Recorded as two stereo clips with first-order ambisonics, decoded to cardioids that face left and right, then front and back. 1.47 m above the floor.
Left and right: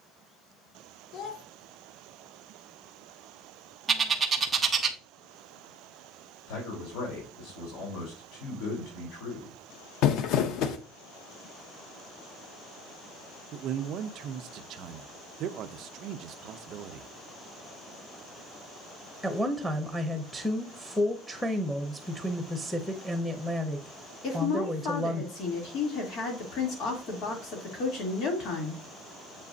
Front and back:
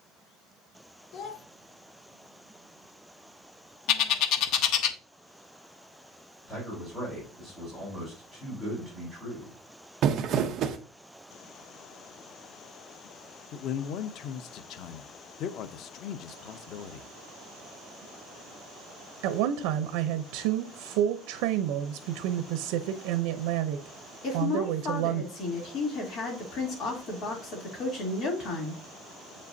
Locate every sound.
1.1 s a child speaking: 45° left, 0.7 m
3.9 s a bird: 20° right, 0.7 m
6.5 s a man speaking: 80° left, 4 m
10.0 s crumpling: 125° left, 0.7 m
13.5 s a man speaking: 45° right, 0.6 m
19.2 s a woman speaking: straight behind, 0.7 m
24.2 s a woman speaking: 45° left, 3 m